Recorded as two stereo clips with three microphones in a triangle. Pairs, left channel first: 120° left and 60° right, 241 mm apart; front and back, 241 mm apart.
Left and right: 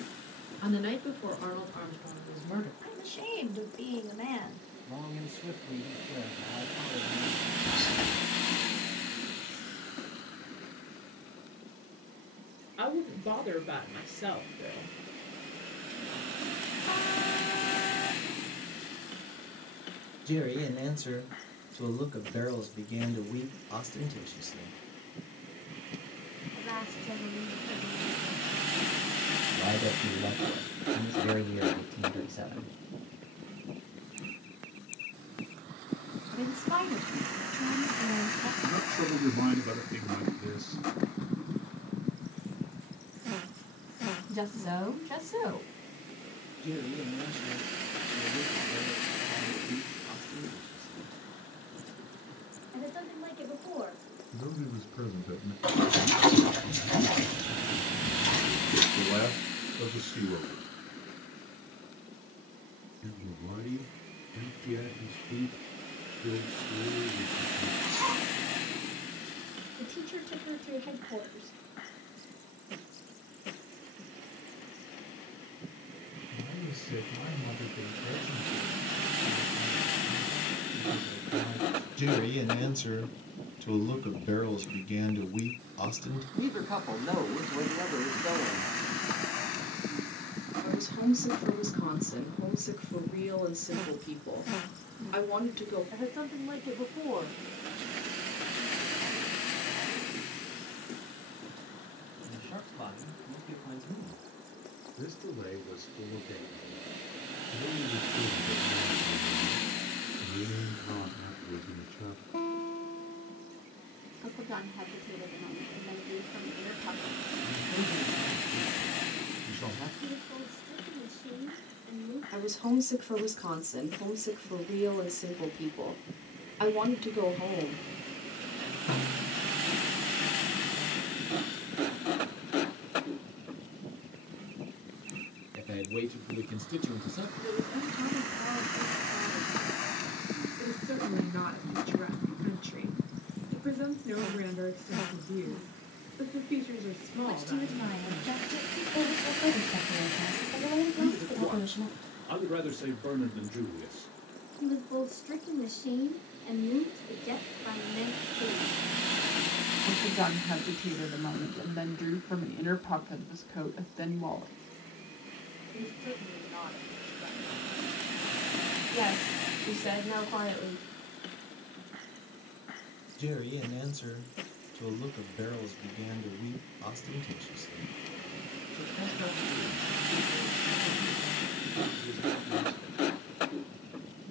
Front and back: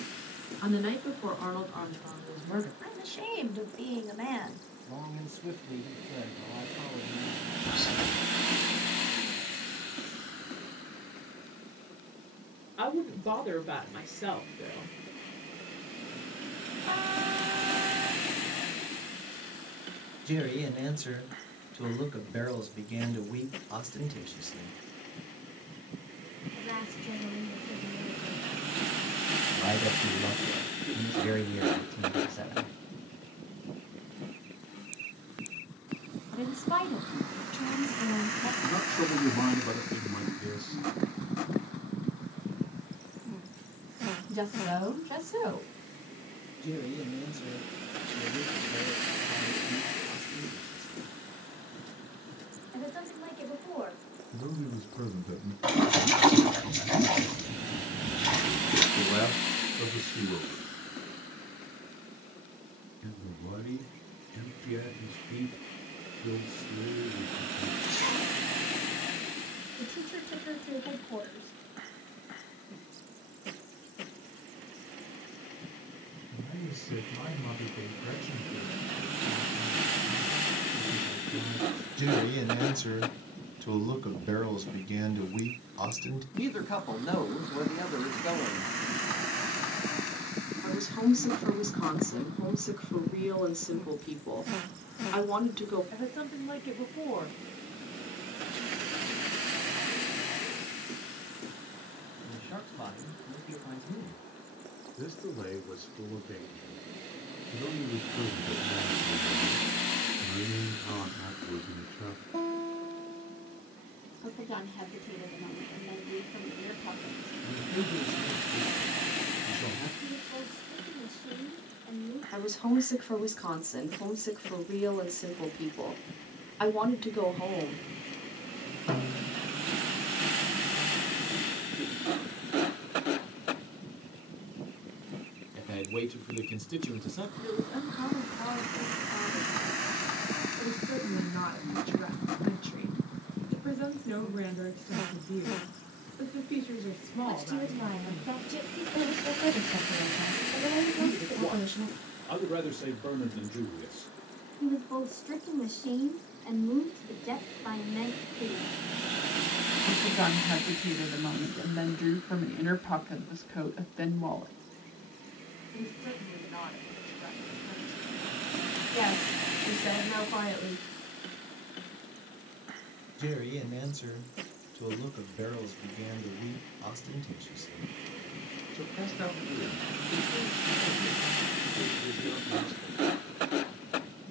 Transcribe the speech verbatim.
On the night before Arnold Armstrong was murdered. I'm ashamed of being a man. Long and swiftly he fled while I followed him. I wouldn't bother about it myself, though. Jerry, in answer to a look of Beryl's, began to weep ostentatiously. Last gentleman I bet he left it in this very year, eighteen eighty-seven. But in spite of it, Charlie and I'm not troubled your mind about a thing like this. Just so, just so. Jerry, in answer to a look of Beryl's, and there's nothing like it before. Nobody was present at me. The last of the Sea Rovers. And the ruddy, empty at his feet filled slowly with defeat. The teacher took her to headquarters. When I was sick, my mother bade Gretchen care for me because I could not. Jerry, in answer to a look of Beryl's, began to weep ostentatiously. Neither couple knows where the other is going. I was homesick for Wisconsin, homesick for real and simple people. I wanted to go. I had something like it before. In the shark spotting, Pinocchio finds whom? This delay was full of danger. Nobody was present at the delay and remained on afterwards in the chapel. Uncle John hesitated a moment and then drew from the inner puffins. I'm afraid there is no escape for us. We shall have. He was both stricken with shame and moved. I was homesick for Wisconsin, homesick for real and simple people. I wanted to go home. If I had waited for the Constituent Assembly. It was uncommon powerful in the provinces. It is certainly not a picturesque country. It presents no grand or extensive views. The features are small. Which do you admire, Jack Gypsy Bruce or further speculations? The related last bit apparition of... I would rather say Bernard than Julius. He was both stricken with shame and moved to the depths by immense pity. Uncle John hesitated a moment and then drew from an inner pocket of his coat a thin wallet. It is certainly not a picturesque country. Yes, she said, now quietly. Jerry, in answer to a look of Beryl's, began to weep ostentatiously. So cast out fear, for fear is cowardly, because it is not gasping.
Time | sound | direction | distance
0.6 | a woman speaking | 75° left | 2.5 m
2.8 | a woman speaking | 90° left | 1.5 m
4.9 | a man speaking | 125° right | 1.1 m
7.6 | whispering | 40° left | 1.7 m
12.8 | a woman speaking | 95° right | 3 m
16.9 | a trumpet | 145° left | 0.5 m
20.2 | a man speaking | 100° left | 1.5 m
26.5 | a woman speaking | 170° right | 1.3 m
29.5 | a man speaking | 85° right | 1.9 m
36.3 | a woman speaking | 40° right | 1.1 m
38.6 | a man speaking | 60° right | 1.4 m
44.3 | a woman speaking | 120° right | 1.5 m
46.6 | a man speaking | 45° left | 1.7 m
52.7 | a woman speaking | 85° right | 1.7 m
54.3 | a man speaking | 115° left | 1.8 m
55.6 | a splash | 110° left | 3.5 m
59.0 | a man speaking | 80° left | 2.5 m
63.0 | a man speaking | 30° right | 1.4 m
67.8 | a zipper | 15° left | 1.6 m
69.8 | a woman speaking | 70° right | 1.1 m
76.3 | a man speaking | 75° left | 2.5 m
82.0 | a man speaking | 125° left | 1.1 m
86.3 | a woman speaking | 5° right | 1.1 m
90.6 | a woman speaking | 85° left | 1.7 m
95.9 | a woman speaking | 5° right | 1.2 m
102.2 | a man speaking | 75° left | 1.4 m
105.0 | a man speaking | 85° left | 2 m
107.5 | a man speaking | 80° left | 1.7 m
112.3 | a guitar | 75° left | 1.1 m
114.2 | a woman speaking | 15° right | 1.2 m
117.4 | a man speaking | 40° left | 1.7 m
120.0 | a woman speaking | 60° right | 2 m
122.3 | a woman speaking | 80° right | 1.3 m
128.9 | a snare drum | 90° left | 2.5 m
135.6 | a man speaking | 90° right | 1.3 m
137.4 | a woman speaking | 55° right | 1.4 m
140.6 | a woman speaking | 60° right | 2.5 m
147.3 | a woman speaking | 145° left | 1.3 m
148.9 | a woman speaking | 145° left | 1.2 m
151.0 | a man speaking | 70° right | 2.5 m
154.6 | a woman speaking | 80° left | 2 m
159.8 | a woman speaking | 80° left | 1.1 m
165.7 | a woman speaking | 65° right | 1.2 m
168.9 | a woman speaking | 60° left | 2 m
173.2 | a man speaking | 150° left | 1.1 m
178.7 | a man speaking | 90° left | 2.5 m